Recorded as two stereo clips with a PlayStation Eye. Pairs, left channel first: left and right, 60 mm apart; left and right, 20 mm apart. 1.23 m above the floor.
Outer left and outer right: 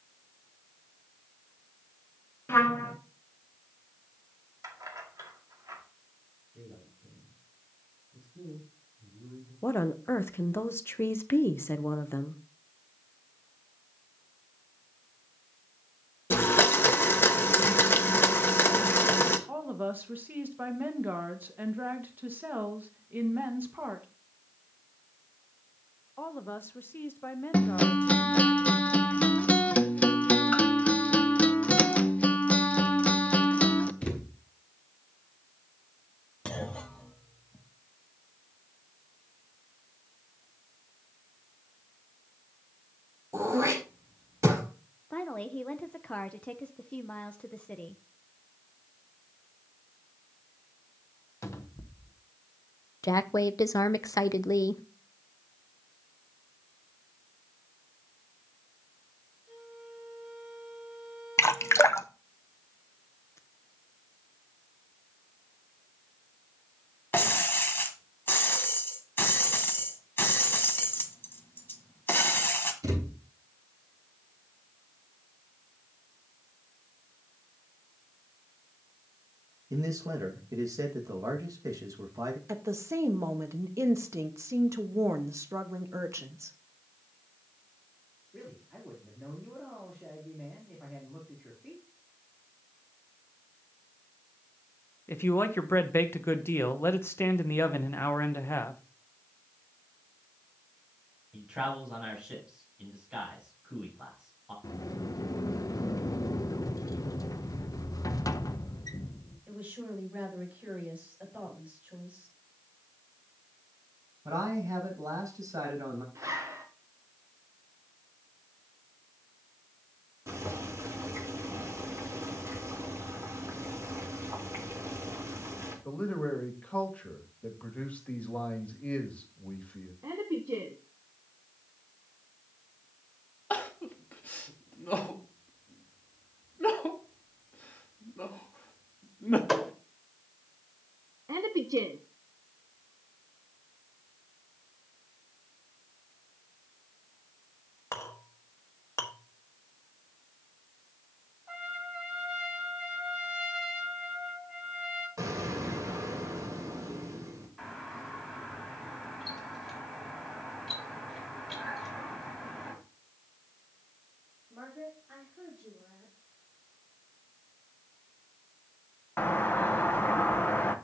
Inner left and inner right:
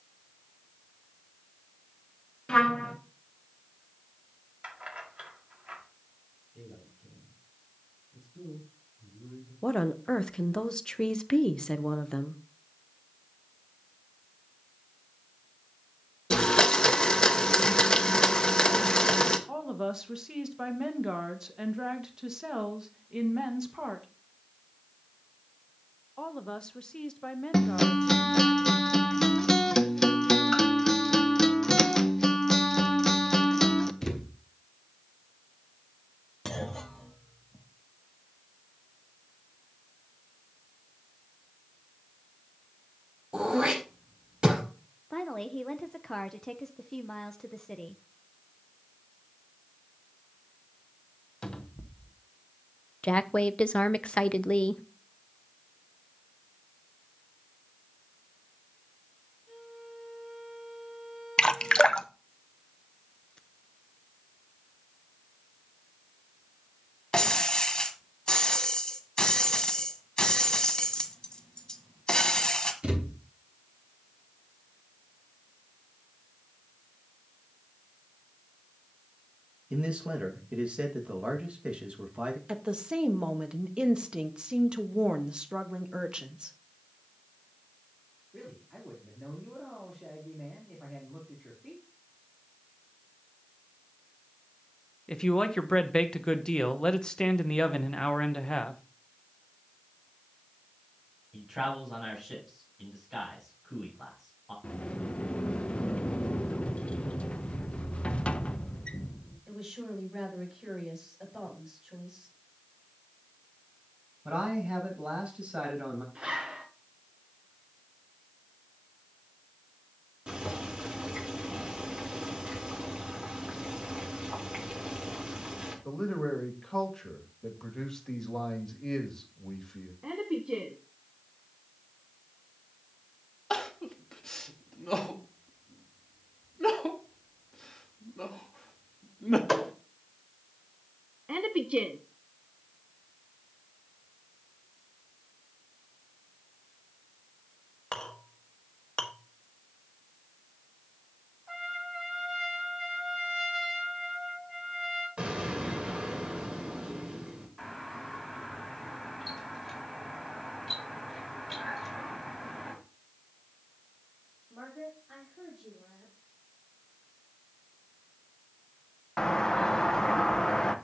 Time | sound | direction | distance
2.5 | a trumpet | 45° left (ahead or behind) | 1.4 m
4.6 | keys jangling | 85° right | 2 m
6.5 | a man speaking | 15° right (ahead or behind) | 5.5 m
9.6 | a woman speaking | 45° left (ahead or behind) | 0.7 m
16.3 | a blender | 40° left (ahead or behind) | 0.9 m
19.5 | a woman speaking | 35° right (ahead or behind) | 1.4 m
26.2 | a woman speaking | 40° left (ahead or behind) | 0.7 m
27.5 | a guitar | 25° left (ahead or behind) | 0.6 m
34.0 | a thud | 20° left (ahead or behind) | 1.5 m
36.5 | a clunk | 20° left (ahead or behind) | 0.8 m
43.3 | throat clearing | 60° right (ahead or behind) | 4 m
45.1 | a woman speaking | 25° left (ahead or behind) | 0.7 m
51.4 | a cupboard door | 55° left (ahead or behind) | 1.0 m
53.0 | a woman speaking | 75° left (ahead or behind) | 0.5 m
59.5 | a violin | 15° right (ahead or behind) | 4 m
61.4 | dripping | 50° left (ahead or behind) | 0.6 m
67.1 | breaking glass | 40° left (ahead or behind) | 1.3 m
72.8 | a thud | 85° right | 5.5 m
79.7 | a man speaking | 75° right (ahead or behind) | 1.6 m
82.5 | a woman speaking | 55° right (ahead or behind) | 1.2 m
88.3 | a man speaking | 5° right (ahead or behind) | 3 m
95.1 | a man speaking | 45° left (ahead or behind) | 1.0 m
101.3 | a man speaking | 20° right (ahead or behind) | 6.5 m
104.6 | a sliding door | 85° left | 0.5 m
109.5 | a woman speaking | 25° right (ahead or behind) | 7.5 m
114.2 | a man speaking | 80° right | 6 m
116.2 | a zipper | 65° right (ahead or behind) | 4 m
120.3 | boiling | 60° right (ahead or behind) | 3.5 m
125.8 | a man speaking | 25° left (ahead or behind) | 2 m
130.0 | a woman speaking | 60° right (ahead or behind) | 1.0 m
133.5 | crying | 30° left (ahead or behind) | 1.3 m
139.5 | a thud | centre (ahead or behind) | 1.0 m
141.3 | a woman speaking | 80° right | 0.6 m
147.9 | a clink | 55° left (ahead or behind) | 1.3 m
151.5 | a trumpet | 20° right (ahead or behind) | 7 m
155.2 | an explosion | 75° right (ahead or behind) | 3.5 m
157.6 | a doorbell | centre (ahead or behind) | 4 m
164.5 | a woman speaking | 20° right (ahead or behind) | 3.5 m
169.2 | a doorbell | 35° left (ahead or behind) | 0.9 m